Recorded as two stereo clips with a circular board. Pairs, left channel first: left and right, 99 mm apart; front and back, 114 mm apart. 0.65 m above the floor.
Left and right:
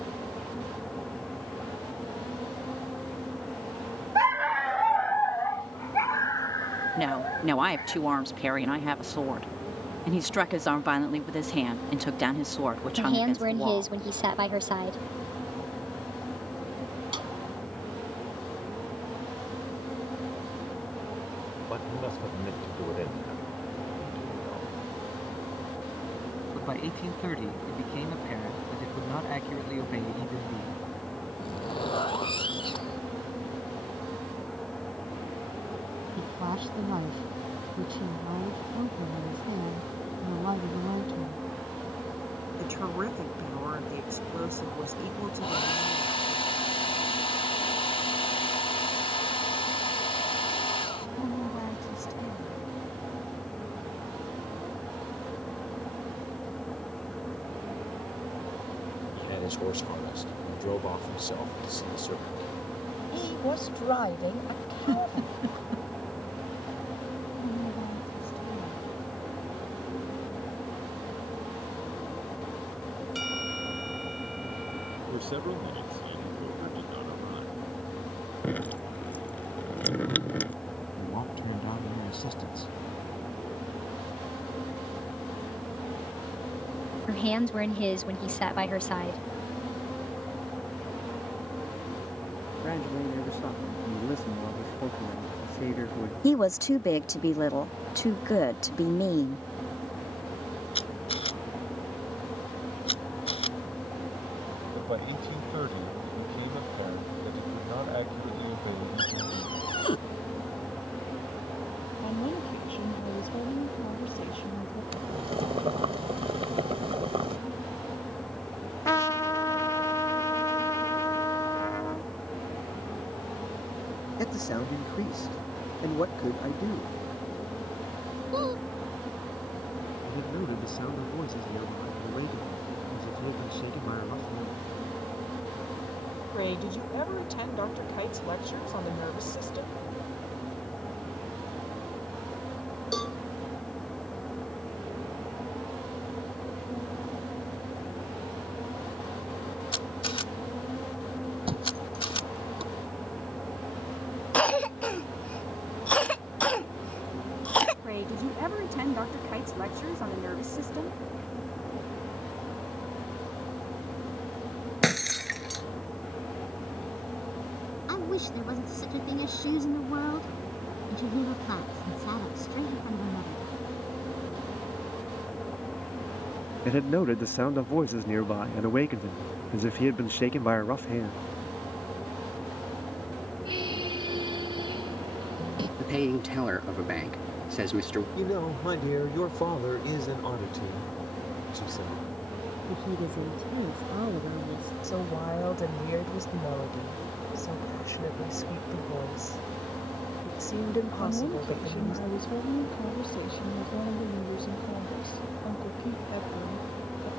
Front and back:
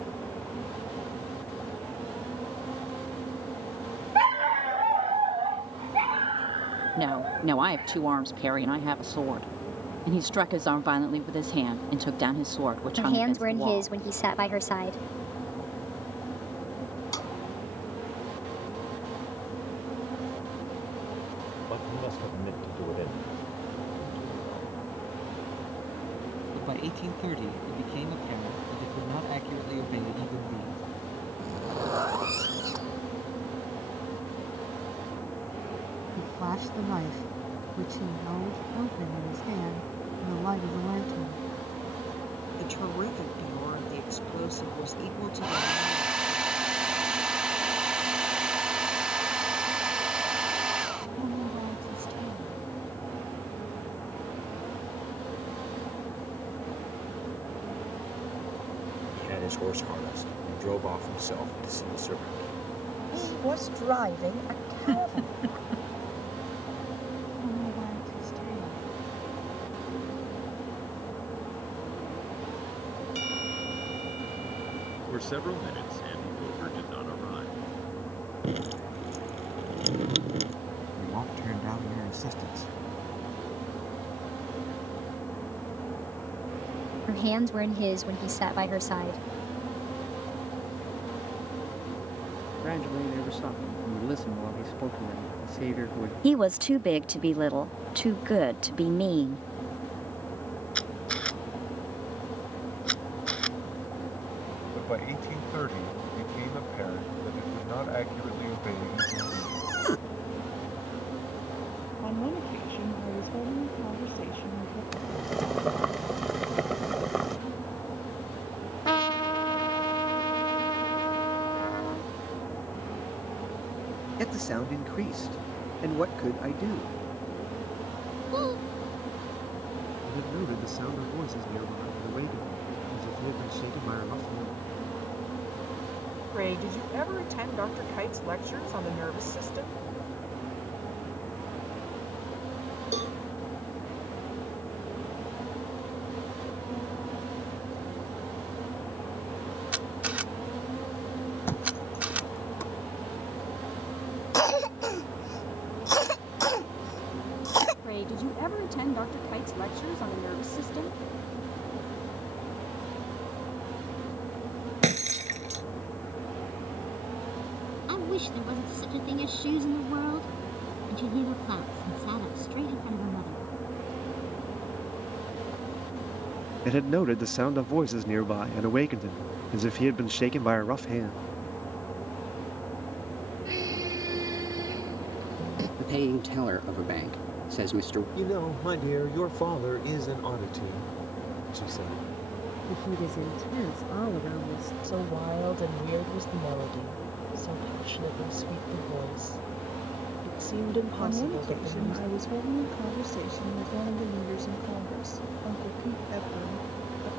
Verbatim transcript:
No, no, I have two arms, Perry, and I have a sword. And he struck his arm violently with his hand and took down his sword, which hung against the wall. Her hands were in his when he sat by her side. But he must have meant to do it anyway. But by eighteen thirty, it became apparent that they could not accurately obey even the... He flashed the knife, which he held open in his hand, in the light of the lantern. The terrific power of the explosive was equal to the Someone wags his tail. He had his horse harnessed and drove off himself to see the servant. He was driving a caravan. For several minutes, Annie Wilbur did not arrive. The walk turned down near assistance. Her hands were in his when he sat by her side. Gradually, they were silent, and he listened while he spoke to them, the Savior who would... He was too big to be little, too good to be mean. By eighteen thirty, it became apparent that it could not accurately obey even the... On one occasion, I was holding a conversation with the... Yet the sound increased, and what could I do? I had noted the sound of voices nearby and awaited them, as if he had been shaken by a rough wind. Ray, did you ever attend Doctor Kite's lectures on the nervous system? Ray, did you ever attend Doctor Kite's lectures on the nervous system? There wasn't such a thing as shoes in the world. And she gave her plats and sat up straight in front of her mother. It had noted the sound of voices nearby and awakened him, as if he had been shaken by a rough hand. The paying teller of a bank says, Mister You know, my dear, your father is an oddity, she said. The heat is intense all around us. So wild and weird was the melody. So passionately sweet the voice. It seemed impossible that the news... I was holding a conversation with one of the leaders in Congress, Uncle Pete Hepburn,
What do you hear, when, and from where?
4.2 s a dog barking: 135° right; by 8.0 s 140° left
7.0 s a woman speaking: straight behind
13.0 s a woman speaking: 65° right
17.1 s a snare drum: 60° right
21.7 s a man speaking: 15° left
26.6 s a man speaking: 165° left
31.4 s a zipper: 120° left
36.2 s a woman speaking: 120° right
42.6 s a woman speaking: 25° right
45.4 s a hair dryer: 100° left
51.2 s a woman speaking: 145° left
59.1 s a man speaking: 115° left
63.1 s a woman speaking: 120° left
64.9 s a giggle: 105° right
67.4 s a woman speaking: 85° left
73.2 s a bell: straight ahead
75.1 s a man speaking: 85° right
78.4 s dripping: 165° left
81.0 s a man speaking: 115° left
87.1 s a woman speaking: 155° left
92.6 s a man speaking: 100° left
96.2 s a woman speaking: 110° left
100.8 s a camera shutter: 80° left
104.8 s a man speaking: 65° right
109.0 s a cupboard door: 65° left
112.0 s a woman speaking: 75° left
114.9 s boiling: 90° right
118.8 s a trumpet: 40° left
124.2 s a man speaking: 85° left
128.3 s a squeak: 130° right
130.1 s a man speaking: 125° left
136.3 s a woman speaking: 110° left
142.9 s a cowbell: 175° left
149.7 s a camera shutter: 105° left
151.4 s a thud: 70° right
154.3 s a cough: 30° left
157.8 s a woman speaking: 35° right
164.8 s breaking glass: straight behind
167.9 s a woman speaking: 140° left
176.7 s a man speaking: 80° left
183.4 s a squeak: 120° right
185.8 s a man speaking: 170° right
188.2 s a man speaking: 50° left
192.7 s a woman speaking: 60° right
194.8 s a woman speaking: 145° left
201.0 s a woman speaking: 120° left